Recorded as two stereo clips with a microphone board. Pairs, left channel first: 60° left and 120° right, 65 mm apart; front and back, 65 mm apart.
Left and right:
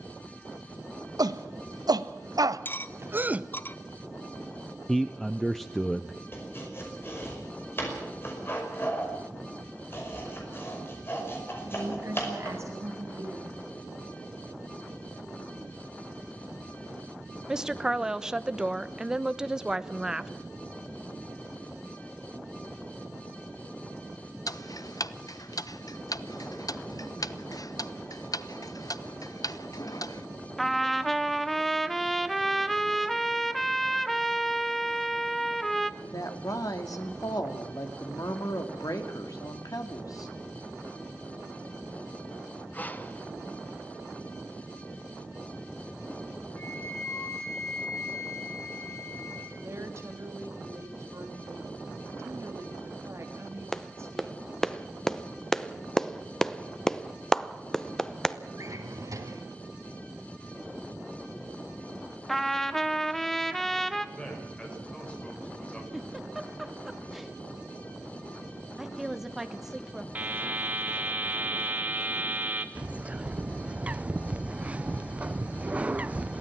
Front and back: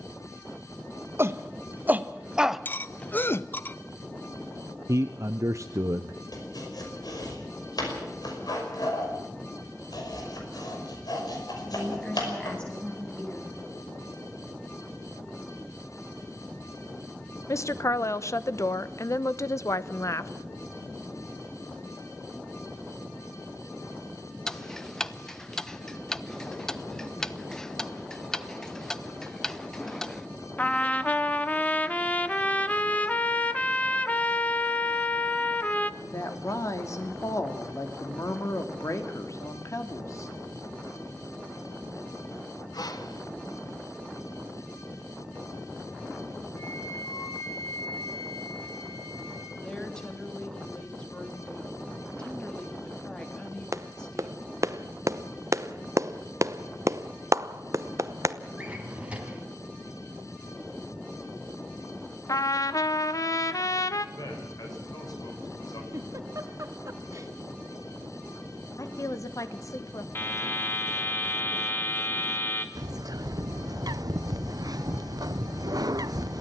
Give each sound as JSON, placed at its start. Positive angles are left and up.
{"t": 1.2, "sound": "a shout", "azimuth_deg": -130, "distance_m": 1.4}
{"t": 2.6, "sound": "cutlery clinking", "azimuth_deg": 30, "distance_m": 0.6}
{"t": 4.9, "sound": "a man speaking", "azimuth_deg": 145, "distance_m": 0.6}
{"t": 6.3, "sound": "chopping", "azimuth_deg": 5, "distance_m": 5.5}
{"t": 11.6, "sound": "a woman speaking", "azimuth_deg": -75, "distance_m": 8.5}
{"t": 17.5, "sound": "a woman speaking", "azimuth_deg": -40, "distance_m": 0.8}
{"t": 24.5, "sound": "ticking", "azimuth_deg": 80, "distance_m": 0.6}
{"t": 30.6, "sound": "a trumpet", "azimuth_deg": -30, "distance_m": 0.9}
{"t": 36.0, "sound": "a woman speaking", "azimuth_deg": 35, "distance_m": 2.5}
{"t": 42.7, "sound": "breathing", "azimuth_deg": 0, "distance_m": 1.1}
{"t": 46.6, "sound": "a flute", "azimuth_deg": 20, "distance_m": 6.5}
{"t": 49.6, "sound": "a woman speaking", "azimuth_deg": -75, "distance_m": 3.0}
{"t": 53.7, "sound": "a clap", "azimuth_deg": 145, "distance_m": 0.8}
{"t": 58.6, "sound": "a drawer", "azimuth_deg": -115, "distance_m": 2.5}
{"t": 62.3, "sound": "a trumpet", "azimuth_deg": -25, "distance_m": 1.0}
{"t": 64.2, "sound": "a man speaking", "azimuth_deg": -10, "distance_m": 6.0}
{"t": 65.9, "sound": "a giggle", "azimuth_deg": 155, "distance_m": 1.4}
{"t": 68.8, "sound": "a woman speaking", "azimuth_deg": -35, "distance_m": 1.4}
{"t": 70.2, "sound": "a buzzer", "azimuth_deg": -55, "distance_m": 1.4}
{"t": 72.8, "sound": "a bird", "azimuth_deg": 170, "distance_m": 0.5}